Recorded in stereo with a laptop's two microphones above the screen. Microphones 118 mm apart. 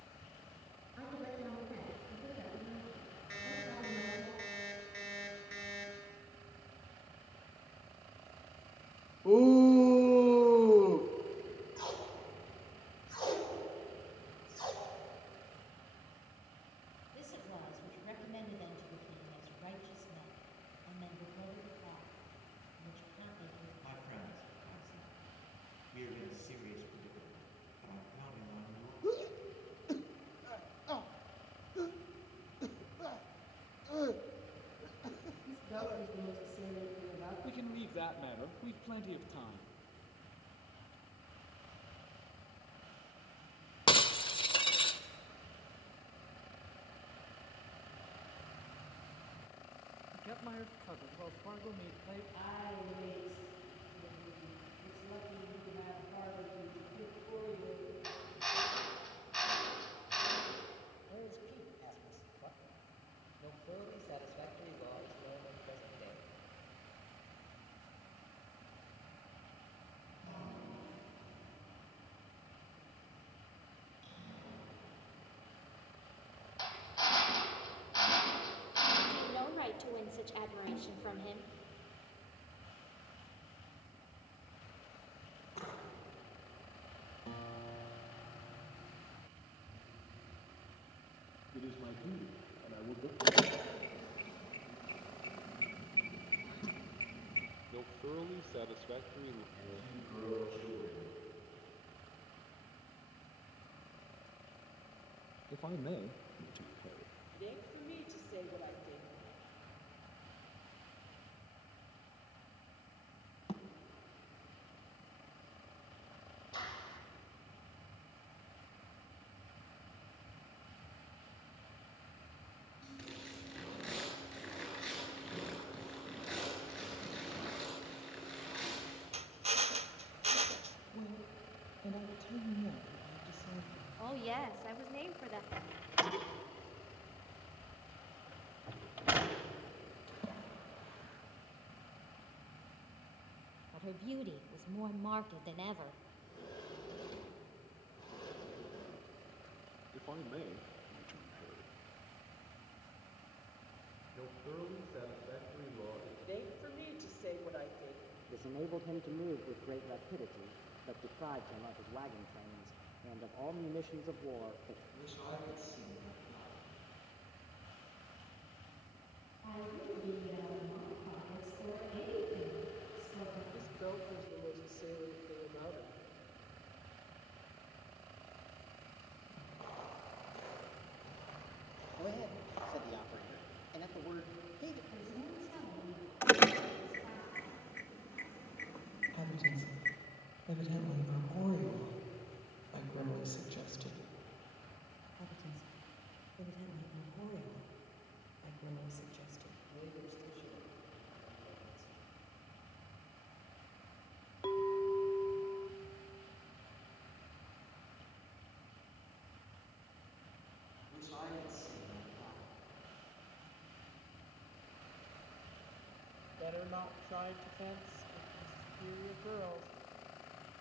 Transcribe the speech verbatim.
Ooh. This it was which recommended them to the king as righteous men, and men devoted to God, which hotly hated. My friends, I said, we are in a serious predicament, but I'm counting on your This doctor's going to say anything about it. We can leave that matter. We've plenty of time. Ketmeyer covered while Fargo made play. I wait. It's lucky you have barbecue to cook for you. Where's Pete? Asked Missus Butler. No thoroughly satisfactory law is known at present day. You have no right to win such admiration from him. It is my duty, and I will do it. No thoroughly satisfactory and two girl children. If I may, Lieutenant Harry. It ain't for me to say what I think. Well, and I will tell you now what I have decided. Oh yes, I was named for that. But her beauty was more marked than ever. If I may, Lieutenant Harry. No thoroughly satisfactory law is... It ain't for me to say what I think. This enabled him to move with great rapidity, but deprived him of his wagon trains and of all munitions of war, which I could see have done. I wouldn't leave it out of my pockets for anything, spoke up. This belt was the most salient thing about him. Go ahead, said the operator, and at the word, David, there's no telling what Advertising. Evidently arboreal, I grimly suggested. Habitants. Evidently arboreal, I grimly suggested. Labor's titular, Fargo answered. Wish I could say have done. Better not try to fence with these superior girls.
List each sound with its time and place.
1.0 s a woman speaking: 5° right (ahead or behind), 5 m
3.3 s an alarm clock: 5° left (ahead or behind), 5 m
9.2 s a shout: 10° left (ahead or behind), 0.7 m
11.8 s tape being pulled: 40° left (ahead or behind), 3.5 m
17.1 s a woman speaking: 80° left, 5.5 m
23.8 s a man speaking: 80° left, 6.5 m
29.0 s a shout: 30° left (ahead or behind), 1.4 m
35.5 s a woman speaking: 5° right (ahead or behind), 8.5 m
37.4 s a man speaking: 55° left (ahead or behind), 1.5 m
43.9 s breaking glass: 45° left (ahead or behind), 0.8 m
50.1 s a man speaking: 15° left (ahead or behind), 1.3 m
52.3 s a woman speaking: 85° left, 8.5 m
58.0 s a drill: 5° left (ahead or behind), 3.5 m
61.1 s a man speaking: 60° left (ahead or behind), 4 m
63.4 s a man speaking: 85° left, 4 m
70.1 s dripping: 80° left, 6 m
76.6 s a drill: 35° left (ahead or behind), 5 m
79.1 s a woman speaking: 50° left (ahead or behind), 3 m
80.7 s a snare drum: 60° left (ahead or behind), 3.5 m
85.5 s a splash: 65° left (ahead or behind), 8.5 m
87.3 s a guitar: 55° left (ahead or behind), 3 m
89.7 s a phone buzzing: 35° left (ahead or behind), 6 m
91.5 s a man speaking: 50° left (ahead or behind), 2 m
93.2 s an alarm: 40° left (ahead or behind), 1.2 m
97.7 s a man speaking: 55° right (ahead or behind), 0.7 m
99.5 s a man speaking: 10° left (ahead or behind), 7 m
105.5 s a man speaking: 40° left (ahead or behind), 0.6 m
107.3 s a woman speaking: 75° left (ahead or behind), 3 m
113.5 s a thud: 55° left (ahead or behind), 2 m
116.5 s a clap: 40° left (ahead or behind), 3.5 m
122.8 s tearing paper: 5° left (ahead or behind), 9.5 m
129.1 s a drill: 60° right (ahead or behind), 0.8 m
130.9 s a woman speaking: 55° left (ahead or behind), 1.7 m
134.0 s a woman speaking: centre (ahead or behind), 2 m
135.5 s a door slam: 15° right (ahead or behind), 1.6 m
140.1 s a splash: 50° left (ahead or behind), 6.5 m
143.7 s a woman speaking: 50° right (ahead or behind), 0.8 m
146.2 s a sliding door: 35° left (ahead or behind), 2.0 m
149.9 s a man speaking: 10° right (ahead or behind), 1.0 m
154.1 s a man speaking: 15° right (ahead or behind), 3 m
156.2 s a woman speaking: 20° left (ahead or behind), 3.5 m
158.3 s a man speaking: 35° right (ahead or behind), 0.7 m
164.9 s a woman speaking: 55° left (ahead or behind), 8 m
169.4 s a woman speaking: 80° left, 7.5 m
173.5 s a woman speaking: 40° left (ahead or behind), 3.5 m
179.3 s footsteps: 55° left (ahead or behind), 8.5 m; by 183.0 s 65° left (ahead or behind), 9.5 m
182.0 s a man speaking: 40° left (ahead or behind), 2.0 m
184.9 s a woman speaking: 5° left (ahead or behind), 8 m
186.2 s an alarm: 20° left (ahead or behind), 1.4 m
189.1 s a woman speaking: 45° left (ahead or behind), 3.5 m
195.2 s a woman speaking: 80° left, 4 m
199.7 s a man speaking: 70° left (ahead or behind), 5.5 m
204.4 s a clink: 35° left (ahead or behind), 0.6 m
210.9 s a woman speaking: 20° left (ahead or behind), 8 m
216.4 s a woman speaking: 50° right (ahead or behind), 0.9 m